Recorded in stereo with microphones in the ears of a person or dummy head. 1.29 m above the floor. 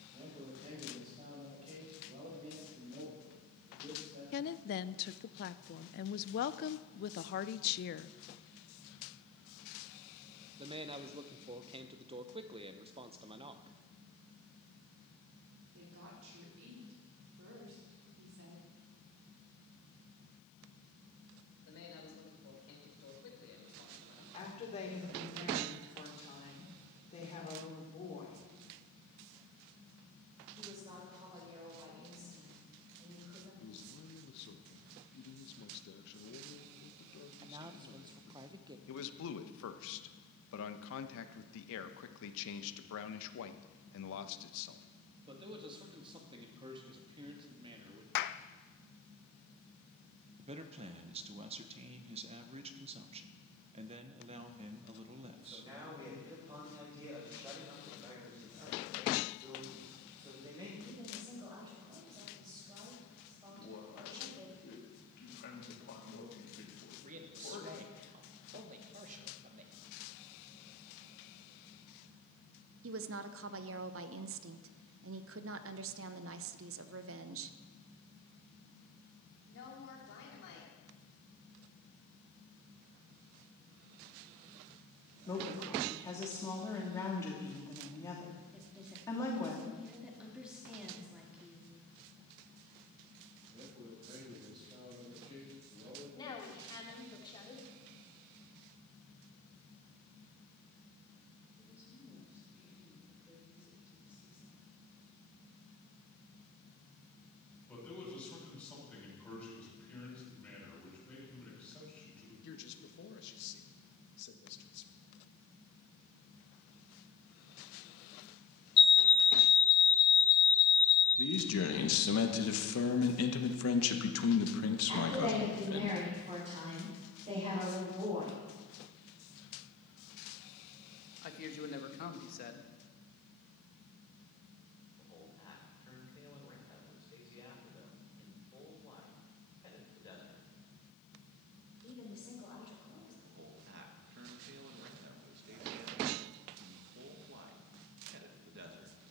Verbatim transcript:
Kenneth then took the platform and was welcomed with a hearty cheer. The man I was looking for came to the door quickly in response to my knock. They got you to eat first, he said. The man I was looking for came to the door quickly in response to my knock. After they have been married for a time, they have a little boy. He was not a caballero by instinct, and he couldn't. He was lying in the circle, eating his mustache, and all the announcements for private giving. It was blue at first, but on contact with the air quickly changed to brownish white and lost itself. But there was a certain something in Pershing's appearance and manner with it. The better plan is to ascertain his average consumption and then allow him a little less. So now we have hit upon the idea of shutting up the records and so, so they make even a single object like describe or depends upon what we fit for. Reinforcement. Only partial, but they. He was not a caballero by instinct, and he could not understand the niceties of revenge. No more dynamite. Roquefort has a smaller and rounder beam than any other. And likewise, that understands like you. Now we have him with each other. But there was a certain something in Pershing's appearance and manner which made him an exception to the... You're just before us, you see, said Mistress. These journeys cemented a firm and intimate friendship between the prince, my cousin, and... They had been married for a time. They had a little boy. I feared you would never come, he said. The whole pack turned pale and ran out with Stacy after them in full flight, headed for death. Even the single object clothes. The whole pack turned pale and ran out with Stacy after them in full flight, headed for the desert.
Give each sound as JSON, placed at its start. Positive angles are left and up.
{"t": 0.1, "sound": "a man speaking", "side_deg": -30, "distance_m": 5.5}
{"t": 4.3, "sound": "a woman speaking", "side_deg": 45, "distance_m": 0.6}
{"t": 10.6, "sound": "a man speaking", "side_deg": -25, "distance_m": 0.9}
{"t": 15.7, "sound": "a woman speaking", "side_deg": -70, "distance_m": 4.0}
{"t": 21.6, "sound": "a man speaking", "side_deg": 75, "distance_m": 4.0}
{"t": 24.3, "sound": "a woman speaking", "side_deg": 35, "distance_m": 3.5}
{"t": 30.6, "sound": "a woman speaking", "side_deg": -20, "distance_m": 6.0}
{"t": 33.6, "sound": "a man speaking", "side_deg": 55, "distance_m": 0.9}
{"t": 37.4, "sound": "a woman speaking", "side_deg": -20, "distance_m": 1.0}
{"t": 38.9, "sound": "a man speaking", "side_deg": 70, "distance_m": 1.1}
{"t": 45.3, "sound": "a man speaking", "side_deg": -30, "distance_m": 1.9}
{"t": 48.1, "sound": "a clap", "side_deg": 65, "distance_m": 0.5}
{"t": 50.4, "sound": "a man speaking", "side_deg": -30, "distance_m": 1.0}
{"t": 55.3, "sound": "a man speaking", "side_deg": -20, "distance_m": 8.0}
{"t": 60.8, "sound": "a woman speaking", "side_deg": -20, "distance_m": 5.5}
{"t": 63.5, "sound": "a man speaking", "side_deg": 60, "distance_m": 3.5}
{"t": 67.0, "sound": "a man speaking", "side_deg": -40, "distance_m": 1.4}
{"t": 72.8, "sound": "a woman speaking", "side_deg": -65, "distance_m": 0.9}
{"t": 79.5, "sound": "a woman speaking", "side_deg": 65, "distance_m": 2.5}
{"t": 85.3, "sound": "a woman speaking", "side_deg": 20, "distance_m": 3.0}
{"t": 88.5, "sound": "a woman speaking", "side_deg": -5, "distance_m": 2.5}
{"t": 93.5, "sound": "a man speaking", "side_deg": -30, "distance_m": 6.5}
{"t": 96.1, "sound": "a woman speaking", "side_deg": 25, "distance_m": 3.0}
{"t": 101.6, "sound": "a woman speaking", "side_deg": -10, "distance_m": 6.5}
{"t": 107.7, "sound": "a man speaking", "side_deg": 5, "distance_m": 7.5}
{"t": 112.4, "sound": "a man speaking", "side_deg": 60, "distance_m": 1.9}
{"t": 118.8, "sound": "a fire alarm", "side_deg": 25, "distance_m": 1.1}
{"t": 121.2, "sound": "a man speaking", "side_deg": 75, "distance_m": 1.5}
{"t": 124.9, "sound": "a woman speaking", "side_deg": -35, "distance_m": 6.5}
{"t": 131.2, "sound": "a man speaking", "side_deg": 50, "distance_m": 1.2}
{"t": 135.0, "sound": "a man speaking", "side_deg": 25, "distance_m": 4.5}
{"t": 141.8, "sound": "a woman speaking", "side_deg": 25, "distance_m": 4.5}
{"t": 143.2, "sound": "a man speaking", "side_deg": -60, "distance_m": 1.9}